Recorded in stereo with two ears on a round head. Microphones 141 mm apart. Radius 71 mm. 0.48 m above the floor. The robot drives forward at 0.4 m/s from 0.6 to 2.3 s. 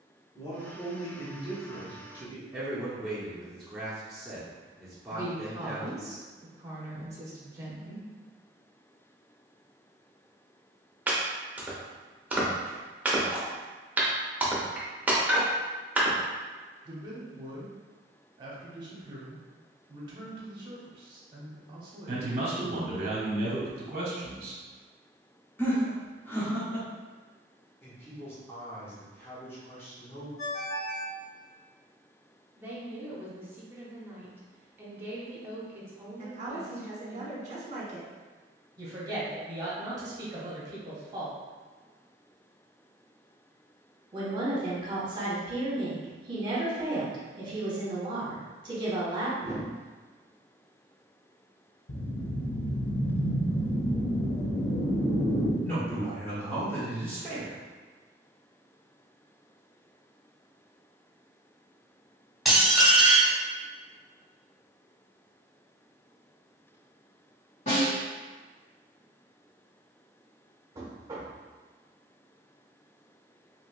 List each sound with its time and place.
0.3 s a man speaking: 40° left (ahead or behind), 1.7 m; by 2.4 s 30° left (ahead or behind), 2 m
2.5 s a man speaking: 5° right (ahead or behind), 0.8 m
5.1 s a woman speaking: 20° right (ahead or behind), 0.7 m
11.1 s chopping: 10° right (ahead or behind), 0.7 m
16.9 s a man speaking: 25° right (ahead or behind), 0.8 m
22.1 s a man speaking: 40° right (ahead or behind), 0.9 m
25.6 s laughter: 15° left (ahead or behind), 0.7 m
27.8 s a man speaking: 15° left (ahead or behind), 1.0 m
30.4 s a ringtone: 55° left (ahead or behind), 1.8 m
32.6 s a woman speaking: 15° right (ahead or behind), 0.7 m
36.2 s a woman speaking: 45° right (ahead or behind), 1.0 m
38.8 s a woman speaking: 25° right (ahead or behind), 1.0 m
44.1 s a woman speaking: 30° right (ahead or behind), 1.0 m
49.4 s a whoosh: 20° right (ahead or behind), 0.7 m
51.9 s a whoosh: 50° left (ahead or behind), 0.7 m
55.6 s a man speaking: 10° left (ahead or behind), 1.8 m
62.5 s dishes clattering: centre (ahead or behind), 1.3 m
67.7 s a snare drum: 40° left (ahead or behind), 1.7 m
70.8 s knocking: 20° right (ahead or behind), 0.7 m